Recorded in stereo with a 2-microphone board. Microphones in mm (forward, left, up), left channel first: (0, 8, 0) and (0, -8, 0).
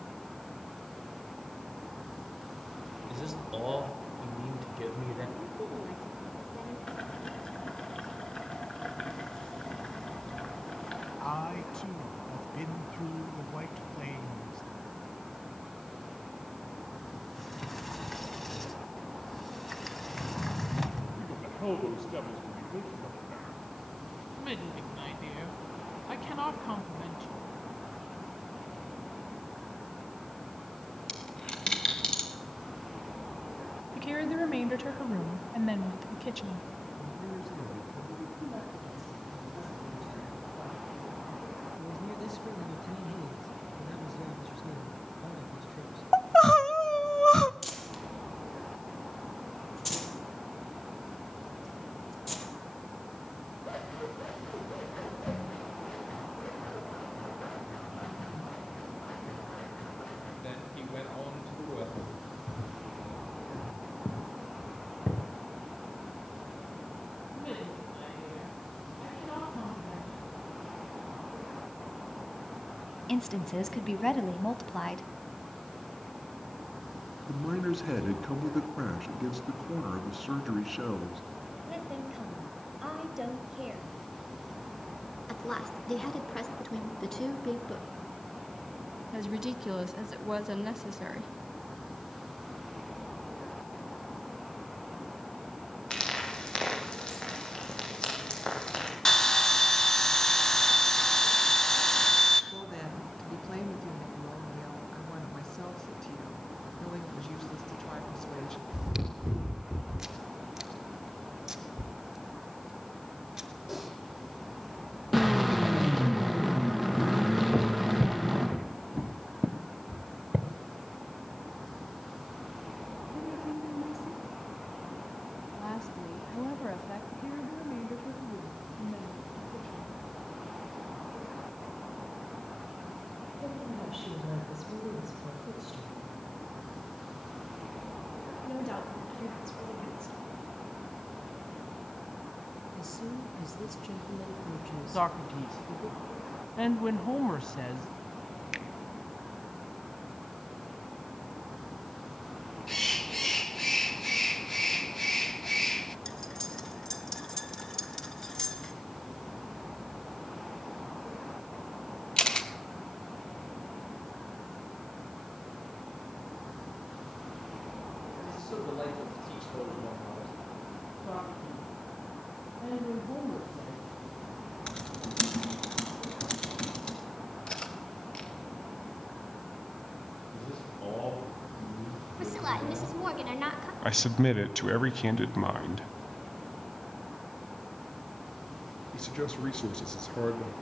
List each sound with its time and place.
3.1 s a man speaking: 25° right (ahead or behind), 3.5 m
5.4 s a woman speaking: 10° left (ahead or behind), 5.5 m
6.9 s boiling: 60° left (ahead or behind), 3.5 m
11.2 s a man speaking: 45° left (ahead or behind), 1.3 m
17.1 s a sliding door: 15° left (ahead or behind), 1.6 m
21.2 s a man speaking: 25° left (ahead or behind), 7.5 m
24.4 s a woman speaking: centre (ahead or behind), 1.8 m
31.1 s a dropped coin: 65° left (ahead or behind), 4 m
34.0 s a woman speaking: 10° left (ahead or behind), 1.8 m
37.0 s a man speaking: centre (ahead or behind), 5.5 m
38.4 s a man speaking: 5° right (ahead or behind), 8 m
41.8 s a man speaking: 10° left (ahead or behind), 3 m
46.1 s crying: 40° left (ahead or behind), 0.6 m
47.6 s crumpling: 15° left (ahead or behind), 4.5 m
53.6 s scissors: 85° left, 6.5 m
60.4 s a man speaking: 75° left (ahead or behind), 6 m
62.0 s footsteps: 75° left (ahead or behind), 7.5 m; by 65.2 s 80° left, 6 m
67.3 s a woman speaking: 65° left (ahead or behind), 7.5 m
73.1 s a woman speaking: 25° left (ahead or behind), 1.6 m
77.3 s a man speaking: 5° right (ahead or behind), 2 m
81.7 s a woman speaking: 25° right (ahead or behind), 4.5 m
85.3 s a woman speaking: 30° left (ahead or behind), 3 m
89.1 s a woman speaking: 30° right (ahead or behind), 1.2 m
95.9 s frying: 85° left, 8.5 m
99.0 s a bell: 35° left (ahead or behind), 1.7 m
102.5 s a woman speaking: 35° left (ahead or behind), 3 m
108.7 s chewing: 35° right (ahead or behind), 2.5 m
113.7 s typing on a keyboard: 10° right (ahead or behind), 5 m
115.1 s a drill: centre (ahead or behind), 4 m
117.5 s footsteps: 55° right (ahead or behind), 0.6 m; by 120.5 s 10° right (ahead or behind), 3 m
123.1 s a woman speaking: 10° right (ahead or behind), 3.5 m
125.5 s a woman speaking: 35° left (ahead or behind), 1.2 m
127.1 s a woman speaking: 55° left (ahead or behind), 3 m
133.4 s a woman speaking: 15° right (ahead or behind), 6.5 m
138.4 s a woman speaking: 60° left (ahead or behind), 7.5 m
142.8 s a woman speaking: 20° left (ahead or behind), 4 m
144.9 s a man speaking: 40° left (ahead or behind), 1.3 m
148.5 s a finger snap: 30° right (ahead or behind), 0.8 m
152.7 s a bird: 20° left (ahead or behind), 0.7 m
156.1 s cutlery clinking: 35° left (ahead or behind), 1.8 m
162.2 s a camera shutter: 65° left (ahead or behind), 1.8 m
168.2 s a man speaking: 50° left (ahead or behind), 10 m
171.1 s a man speaking: 50° left (ahead or behind), 6 m
174.7 s typing on a keyboard: 70° left (ahead or behind), 3 m
177.5 s cutlery clinking: 75° left (ahead or behind), 2.5 m
180.3 s a man speaking: 80° left, 7.5 m
182.2 s a woman speaking: 45° right (ahead or behind), 1.9 m
183.8 s a man speaking: 20° left (ahead or behind), 1.0 m
188.9 s a man speaking: 55° left (ahead or behind), 3 m